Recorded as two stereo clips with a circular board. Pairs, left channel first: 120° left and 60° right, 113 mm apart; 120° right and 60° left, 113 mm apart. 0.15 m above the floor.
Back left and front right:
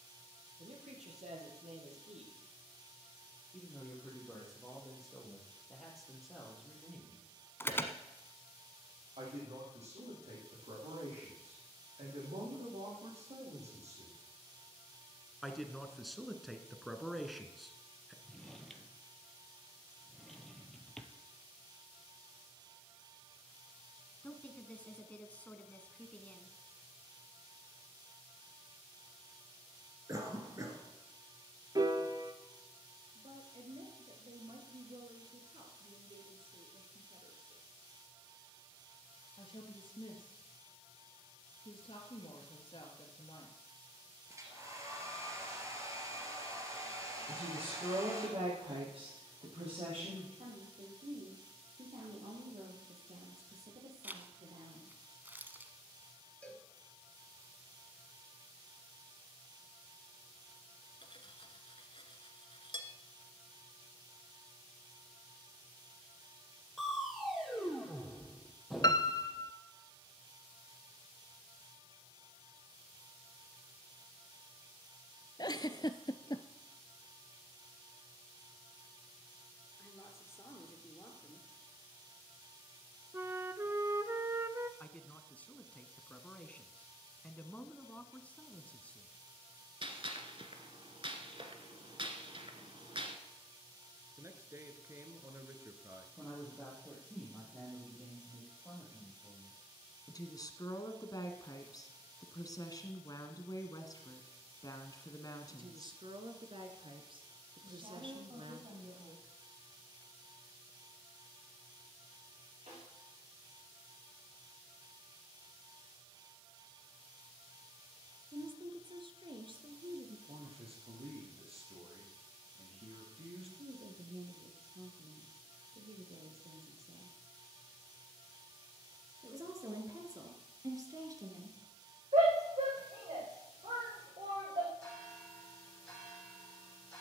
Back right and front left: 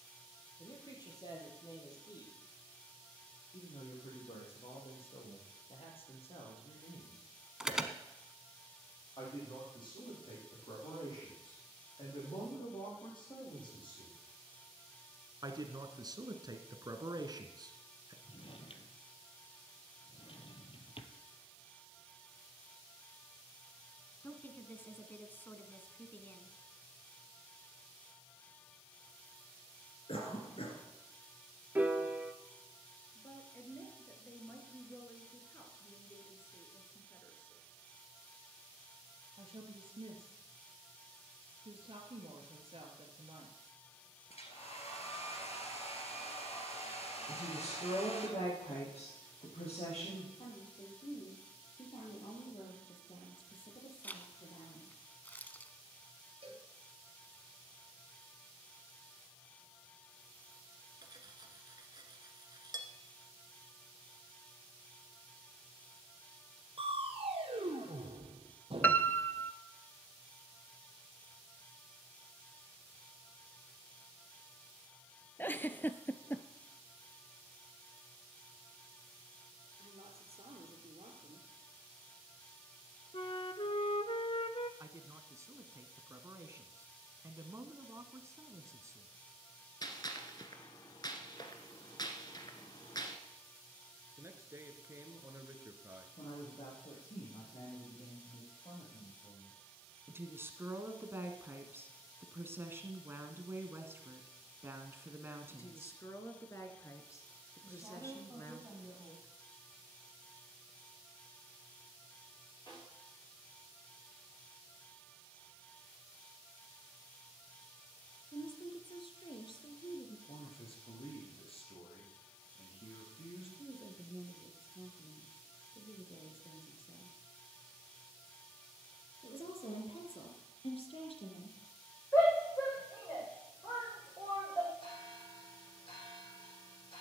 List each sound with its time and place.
0.6 s a man speaking: 65° right, 3.5 m
3.5 s a man speaking: 150° right, 4.5 m
7.6 s an alarm: 135° left, 1.0 m
9.2 s a man speaking: 75° right, 8.5 m
15.4 s a man speaking: 30° left, 1.4 m
18.2 s a drawer: 155° right, 1.2 m
24.2 s a woman speaking: 175° right, 1.5 m
30.1 s a cough: 115° right, 2 m
31.8 s a piano: 15° right, 1.0 m
33.1 s a woman speaking: 55° right, 2.5 m
39.4 s a woman speaking: 85° left, 3 m
44.3 s a hair dryer: 120° right, 2.5 m
47.3 s a woman speaking: 90° right, 6.5 m
50.4 s a woman speaking: 80° right, 4.5 m
54.0 s a zipper: 85° right, 0.9 m
56.4 s a cowbell: 40° left, 3 m
61.0 s cutlery clinking: 100° left, 1.4 m
66.8 s crushing: 30° left, 1.9 m
68.8 s a piano: 170° left, 0.6 m
75.4 s a giggle: 170° left, 0.6 m
79.8 s a woman speaking: 55° left, 2.5 m
83.1 s a flute: 120° right, 0.7 m
84.8 s a man speaking: 60° left, 1.1 m
89.8 s a gunshot: 80° right, 1.4 m
94.2 s a man speaking: straight ahead, 1.8 m
96.2 s a man speaking: 145° right, 5 m
100.1 s a woman speaking: 110° left, 1.5 m
105.5 s a woman speaking: 65° right, 1.9 m
107.6 s a woman speaking: 15° right, 5.5 m
112.7 s a snare drum: 70° right, 8 m
118.3 s a woman speaking: 90° right, 1.9 m
120.3 s a man speaking: 90° right, 4.5 m
123.6 s a woman speaking: 55° right, 3 m
129.2 s a woman speaking: 115° right, 2.5 m
132.1 s a shout: 50° right, 7.5 m
134.8 s a bell: 155° right, 6.5 m